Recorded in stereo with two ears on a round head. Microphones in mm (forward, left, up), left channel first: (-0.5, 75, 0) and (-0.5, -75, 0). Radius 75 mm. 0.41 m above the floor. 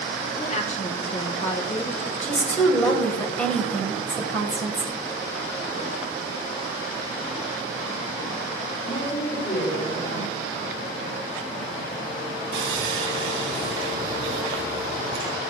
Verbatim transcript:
Action between Harley. She's too lovely for anything, said Constance.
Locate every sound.
0.4 s a woman speaking: 40° left (ahead or behind), 0.9 m; by 2.1 s 25° left (ahead or behind), 1.3 m
2.2 s a woman speaking: 10° left (ahead or behind), 2 m
8.8 s a woman speaking: 55° left (ahead or behind), 4 m
12.5 s sawing: 65° right (ahead or behind), 3 m